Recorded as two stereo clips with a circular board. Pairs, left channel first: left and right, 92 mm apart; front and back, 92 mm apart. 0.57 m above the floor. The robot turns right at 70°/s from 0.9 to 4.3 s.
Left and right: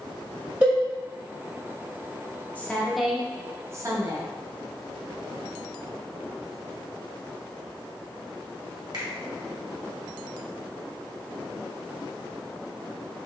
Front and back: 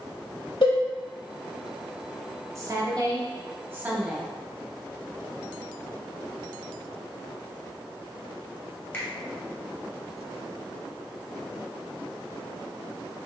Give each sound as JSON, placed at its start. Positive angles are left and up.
{"t": 0.6, "sound": "a cowbell", "azimuth_deg": -20, "distance_m": 1.9}
{"t": 2.5, "sound": "a woman speaking", "azimuth_deg": 150, "distance_m": 0.7}
{"t": 8.9, "sound": "a finger snap", "azimuth_deg": -60, "distance_m": 0.9}